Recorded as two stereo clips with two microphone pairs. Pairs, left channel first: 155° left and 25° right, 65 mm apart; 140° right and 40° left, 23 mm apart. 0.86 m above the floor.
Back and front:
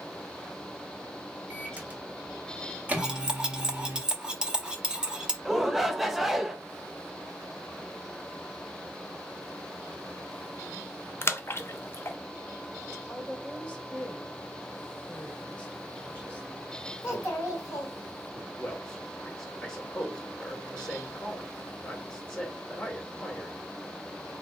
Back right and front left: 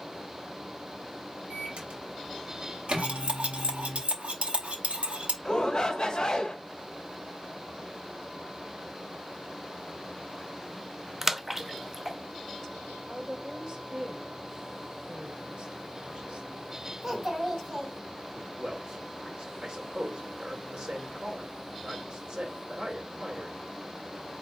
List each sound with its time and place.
1.5 s a microwave: 40° left, 1.4 m
3.0 s cutlery clinking: 50° left, 0.8 m
5.5 s a shout: 110° right, 1.0 m
11.2 s a splash: 115° left, 0.6 m
13.1 s a woman speaking: 85° left, 2.5 m
17.0 s a child speaking: 110° left, 2.5 m
18.6 s a man speaking: 80° left, 2.5 m